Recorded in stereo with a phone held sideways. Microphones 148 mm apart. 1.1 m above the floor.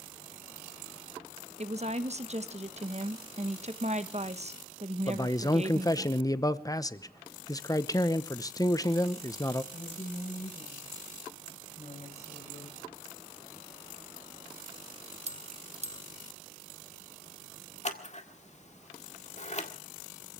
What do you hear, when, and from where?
1.6 s a woman speaking: 50° right (ahead or behind), 1.2 m
5.1 s a man speaking: 25° left (ahead or behind), 0.9 m
9.7 s a woman speaking: 45° left (ahead or behind), 5 m
15.3 s a bell: 45° right (ahead or behind), 0.7 m
17.9 s scissors: 50° left (ahead or behind), 1.8 m